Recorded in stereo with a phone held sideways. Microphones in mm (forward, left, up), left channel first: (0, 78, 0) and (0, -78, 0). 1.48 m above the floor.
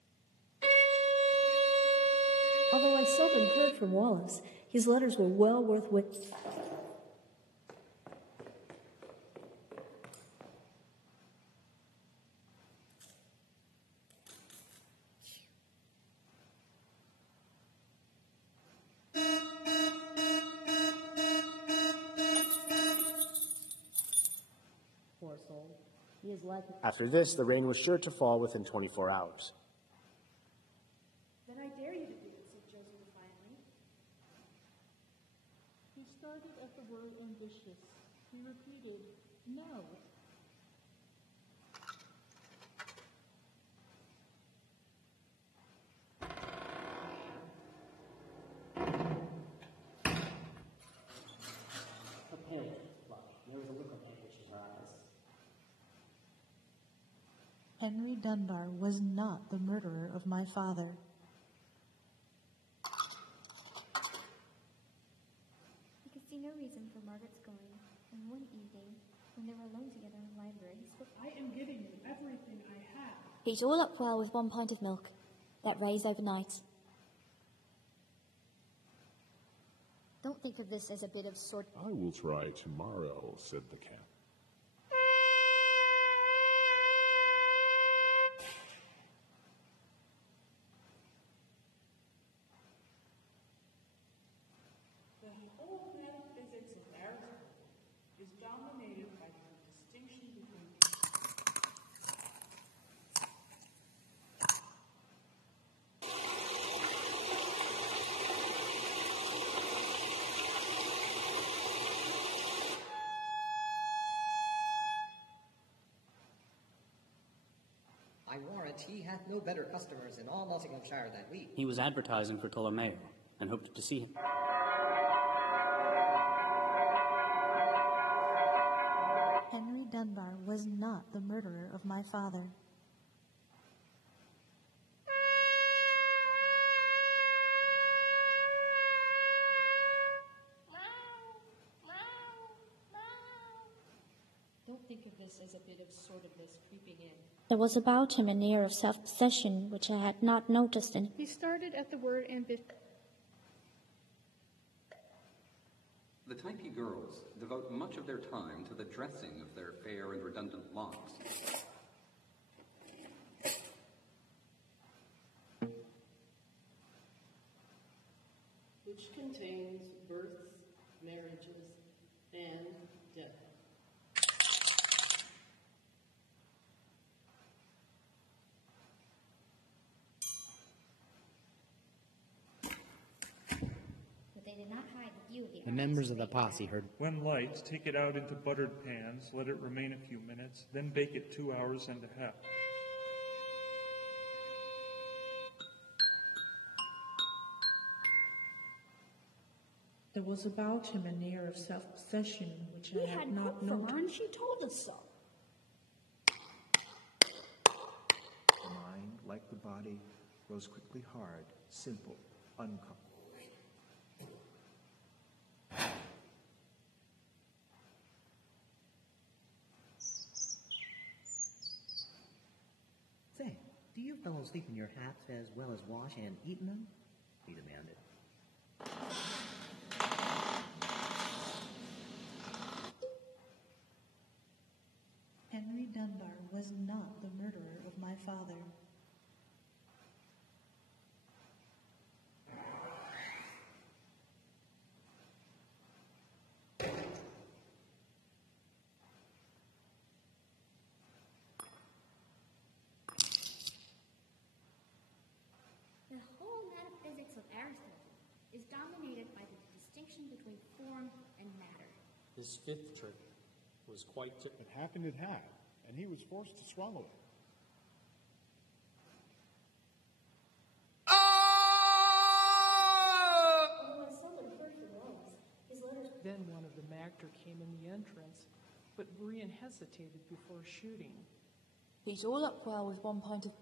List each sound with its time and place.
0.6 s a violin: 40° right (ahead or behind), 0.7 m
2.7 s a woman speaking: 50° right (ahead or behind), 1.4 m
6.1 s breaking glass: 50° right (ahead or behind), 9.5 m
7.7 s footsteps: 5° left (ahead or behind), 4.5 m; by 10.7 s 5° right (ahead or behind), 8 m
10.1 s cutlery clinking: 5° right (ahead or behind), 7 m
12.9 s tape being pulled: 5° right (ahead or behind), 8.5 m
15.2 s whispering: 60° right (ahead or behind), 0.8 m
19.1 s an alarm: 65° left (ahead or behind), 4.5 m
22.4 s keys jangling: 25° left (ahead or behind), 1.5 m
25.2 s a woman speaking: 30° right (ahead or behind), 1.5 m
26.8 s a man speaking: 30° left (ahead or behind), 0.6 m
31.5 s a woman speaking: 55° right (ahead or behind), 3.5 m
36.0 s a woman speaking: 30° left (ahead or behind), 1.6 m
41.7 s a dropped coin: 5° right (ahead or behind), 1.7 m
46.2 s a door slam: 10° right (ahead or behind), 2.5 m
50.8 s cutlery clinking: 10° right (ahead or behind), 9 m
52.3 s a man speaking: 40° right (ahead or behind), 3.5 m
57.8 s a woman speaking: 30° right (ahead or behind), 1.0 m
62.8 s a dropped coin: 30° left (ahead or behind), 1.6 m
66.0 s a woman speaking: 10° right (ahead or behind), 3 m
71.2 s a woman speaking: 65° left (ahead or behind), 4 m
73.5 s a woman speaking: 30° left (ahead or behind), 0.6 m
80.2 s a woman speaking: 25° left (ahead or behind), 0.7 m
81.8 s a man speaking: 45° right (ahead or behind), 0.6 m
84.9 s a trumpet: 55° left (ahead or behind), 0.7 m
88.4 s a gunshot: 50° left (ahead or behind), 2.5 m
95.2 s a woman speaking: 55° left (ahead or behind), 8 m
100.8 s chewing: 80° right, 0.6 m
106.0 s frying: 45° right (ahead or behind), 4 m
112.9 s a violin: 5° left (ahead or behind), 3 m
118.3 s a man speaking: 65° right (ahead or behind), 2.5 m
121.6 s a man speaking: 35° right (ahead or behind), 0.8 m
124.2 s a bell: 15° right (ahead or behind), 1.7 m
129.5 s a woman speaking: 25° left (ahead or behind), 0.8 m
135.1 s a trumpet: 70° right (ahead or behind), 0.9 m
140.7 s a cat meowing: 30° left (ahead or behind), 1.6 m
144.7 s a woman speaking: 40° right (ahead or behind), 2.5 m
147.5 s a woman speaking: 35° right (ahead or behind), 0.5 m
151.2 s a woman speaking: 60° right (ahead or behind), 0.8 m
152.7 s a pop: 5° right (ahead or behind), 3.5 m
156.3 s a man speaking: 5° left (ahead or behind), 3.5 m
160.9 s cutlery clinking: 60° right (ahead or behind), 1.6 m
165.6 s a guitar: 75° right (ahead or behind), 1.0 m
168.8 s a woman speaking: 50° right (ahead or behind), 4 m
174.2 s a rattle: 35° right (ahead or behind), 1.0 m
180.2 s a chime: 50° right (ahead or behind), 9.5 m
182.6 s tearing paper: 55° left (ahead or behind), 2 m
184.3 s a woman speaking: 50° right (ahead or behind), 3 m
185.7 s a man speaking: 55° right (ahead or behind), 0.6 m
187.0 s a man speaking: 70° left (ahead or behind), 1.4 m
192.4 s a violin: 45° left (ahead or behind), 0.9 m
195.6 s a chime: 30° left (ahead or behind), 1.3 m
200.2 s a woman speaking: 75° left (ahead or behind), 2.5 m
202.9 s a woman speaking: 45° left (ahead or behind), 1.5 m
206.3 s a clap: 55° left (ahead or behind), 0.7 m
208.6 s a man speaking: centre (ahead or behind), 1.6 m
213.0 s throat clearing: 70° left (ahead or behind), 9.5 m
215.7 s a whoosh: 10° right (ahead or behind), 1.4 m
220.0 s a bird: 25° left (ahead or behind), 1.6 m
223.3 s a man speaking: 70° left (ahead or behind), 1.0 m
228.8 s a squeak: 5° left (ahead or behind), 0.9 m
233.0 s a cowbell: 30° left (ahead or behind), 2.5 m
235.5 s a woman speaking: 60° left (ahead or behind), 2 m
242.5 s a zipper: 70° left (ahead or behind), 8.5 m
246.8 s a door slam: 85° left, 5 m
251.6 s a chime: 30° right (ahead or behind), 3 m
253.2 s a crack: 30° right (ahead or behind), 2.0 m
256.1 s a woman speaking: 70° right (ahead or behind), 2.5 m
262.4 s a man speaking: 35° right (ahead or behind), 1.8 m
264.6 s a man speaking: 55° left (ahead or behind), 0.9 m
271.1 s a scream: 10° right (ahead or behind), 1.4 m
273.8 s a woman speaking: 40° right (ahead or behind), 6 m
276.2 s a woman speaking: 5° right (ahead or behind), 1.9 m
282.1 s a woman speaking: 30° left (ahead or behind), 1.2 m